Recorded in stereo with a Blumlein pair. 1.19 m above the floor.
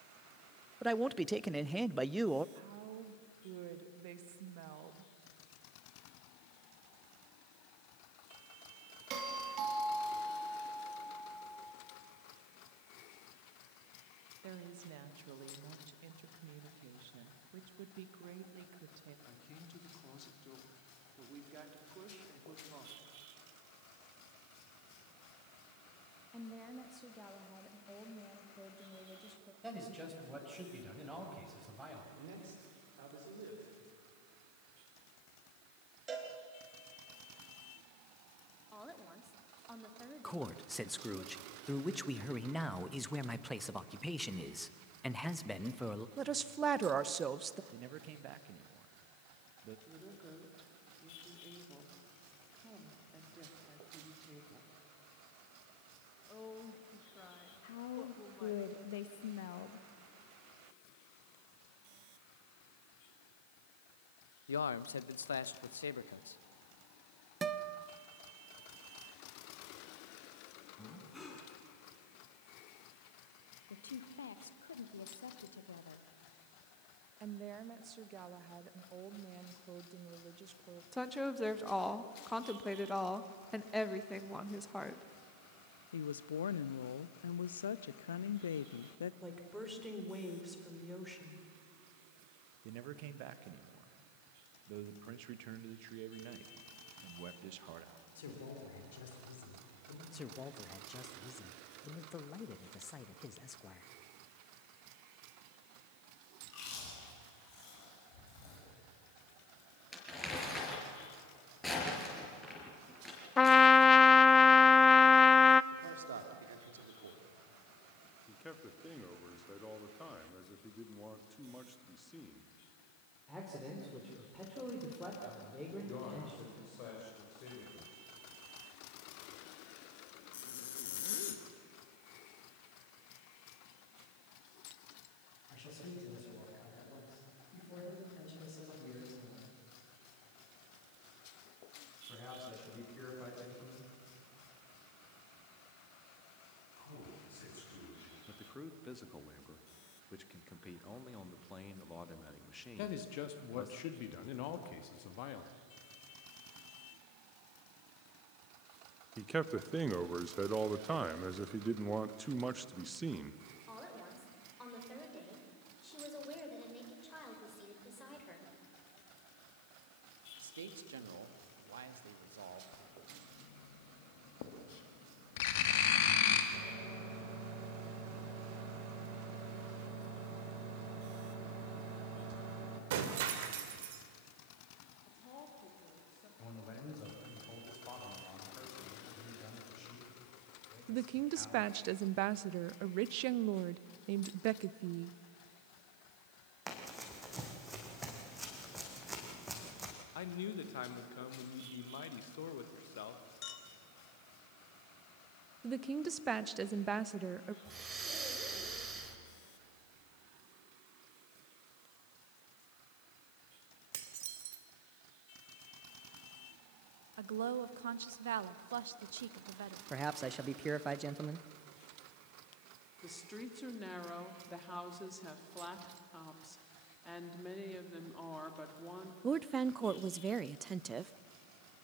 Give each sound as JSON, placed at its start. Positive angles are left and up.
{"t": 0.8, "sound": "a man speaking", "azimuth_deg": -5, "distance_m": 0.5}
{"t": 2.5, "sound": "a woman speaking", "azimuth_deg": -50, "distance_m": 1.8}
{"t": 9.1, "sound": "a doorbell", "azimuth_deg": -35, "distance_m": 4.0}
{"t": 14.4, "sound": "a woman speaking", "azimuth_deg": -50, "distance_m": 1.7}
{"t": 19.3, "sound": "a man speaking", "azimuth_deg": 35, "distance_m": 2.5}
{"t": 21.2, "sound": "a woman speaking", "azimuth_deg": -30, "distance_m": 3.5}
{"t": 26.3, "sound": "a woman speaking", "azimuth_deg": 0, "distance_m": 1.7}
{"t": 29.6, "sound": "a man speaking", "azimuth_deg": -5, "distance_m": 5.5}
{"t": 32.1, "sound": "a man speaking", "azimuth_deg": -55, "distance_m": 4.0}
{"t": 36.1, "sound": "a cowbell", "azimuth_deg": -15, "distance_m": 4.0}
{"t": 38.7, "sound": "a woman speaking", "azimuth_deg": 0, "distance_m": 2.0}
{"t": 40.2, "sound": "a man speaking", "azimuth_deg": 0, "distance_m": 1.0}
{"t": 46.2, "sound": "a woman speaking", "azimuth_deg": -20, "distance_m": 0.9}
{"t": 47.7, "sound": "a man speaking", "azimuth_deg": -40, "distance_m": 1.2}
{"t": 49.9, "sound": "a woman speaking", "azimuth_deg": -10, "distance_m": 3.5}
{"t": 56.3, "sound": "a woman speaking", "azimuth_deg": 20, "distance_m": 2.0}
{"t": 57.6, "sound": "a woman speaking", "azimuth_deg": 55, "distance_m": 0.9}
{"t": 64.5, "sound": "a man speaking", "azimuth_deg": 70, "distance_m": 0.5}
{"t": 67.4, "sound": "a guitar", "azimuth_deg": -15, "distance_m": 1.0}
{"t": 70.8, "sound": "breathing", "azimuth_deg": 10, "distance_m": 6.5}
{"t": 73.7, "sound": "a woman speaking", "azimuth_deg": 70, "distance_m": 0.9}
{"t": 77.2, "sound": "a woman speaking", "azimuth_deg": -30, "distance_m": 1.3}
{"t": 80.9, "sound": "a woman speaking", "azimuth_deg": 5, "distance_m": 1.3}
{"t": 85.9, "sound": "a woman speaking", "azimuth_deg": 65, "distance_m": 0.5}
{"t": 89.2, "sound": "a woman speaking", "azimuth_deg": 0, "distance_m": 4.0}
{"t": 92.6, "sound": "a man speaking", "azimuth_deg": -45, "distance_m": 1.5}
{"t": 98.2, "sound": "a man speaking", "azimuth_deg": 60, "distance_m": 3.0}
{"t": 100.1, "sound": "a man speaking", "azimuth_deg": 20, "distance_m": 1.1}
{"t": 106.4, "sound": "chewing", "azimuth_deg": 50, "distance_m": 8.0}
{"t": 109.9, "sound": "crumpling", "azimuth_deg": 10, "distance_m": 6.0}
{"t": 113.4, "sound": "a trumpet", "azimuth_deg": 15, "distance_m": 0.6}
{"t": 115.7, "sound": "a man speaking", "azimuth_deg": -65, "distance_m": 2.5}
{"t": 118.3, "sound": "a man speaking", "azimuth_deg": 5, "distance_m": 1.8}
{"t": 123.3, "sound": "a man speaking", "azimuth_deg": 10, "distance_m": 3.5}
{"t": 125.8, "sound": "a man speaking", "azimuth_deg": 40, "distance_m": 4.0}
{"t": 130.3, "sound": "a zipper", "azimuth_deg": 55, "distance_m": 1.5}
{"t": 135.5, "sound": "a man speaking", "azimuth_deg": 45, "distance_m": 9.0}
{"t": 142.1, "sound": "a man speaking", "azimuth_deg": 20, "distance_m": 8.0}
{"t": 146.8, "sound": "a man speaking", "azimuth_deg": 70, "distance_m": 9.5}
{"t": 148.3, "sound": "a man speaking", "azimuth_deg": 10, "distance_m": 1.6}
{"t": 152.8, "sound": "a man speaking", "azimuth_deg": 45, "distance_m": 1.4}
{"t": 159.2, "sound": "a man speaking", "azimuth_deg": -15, "distance_m": 0.9}
{"t": 163.7, "sound": "a woman speaking", "azimuth_deg": 10, "distance_m": 5.5}
{"t": 170.4, "sound": "a man speaking", "azimuth_deg": -65, "distance_m": 1.5}
{"t": 172.7, "sound": "writing", "azimuth_deg": 50, "distance_m": 2.0}
{"t": 176.5, "sound": "a microwave", "azimuth_deg": -45, "distance_m": 3.5}
{"t": 182.9, "sound": "breaking glass", "azimuth_deg": -55, "distance_m": 2.5}
{"t": 185.1, "sound": "a woman speaking", "azimuth_deg": 45, "distance_m": 2.5}
{"t": 186.4, "sound": "a man speaking", "azimuth_deg": 35, "distance_m": 6.5}
{"t": 190.9, "sound": "a woman speaking", "azimuth_deg": -45, "distance_m": 0.6}
{"t": 196.7, "sound": "running footsteps", "azimuth_deg": -5, "distance_m": 4.0}
{"t": 200.2, "sound": "a man speaking", "azimuth_deg": 60, "distance_m": 1.4}
{"t": 203.4, "sound": "a clink", "azimuth_deg": 35, "distance_m": 1.7}
{"t": 205.6, "sound": "a woman speaking", "azimuth_deg": -15, "distance_m": 0.9}
{"t": 207.7, "sound": "breathing", "azimuth_deg": -15, "distance_m": 3.0}
{"t": 213.9, "sound": "dishes clattering", "azimuth_deg": -55, "distance_m": 1.4}
{"t": 217.2, "sound": "a woman speaking", "azimuth_deg": -65, "distance_m": 0.7}
{"t": 219.9, "sound": "a man speaking", "azimuth_deg": -15, "distance_m": 0.6}
{"t": 223.0, "sound": "a woman speaking", "azimuth_deg": 5, "distance_m": 2.5}
{"t": 229.2, "sound": "a woman speaking", "azimuth_deg": -20, "distance_m": 0.5}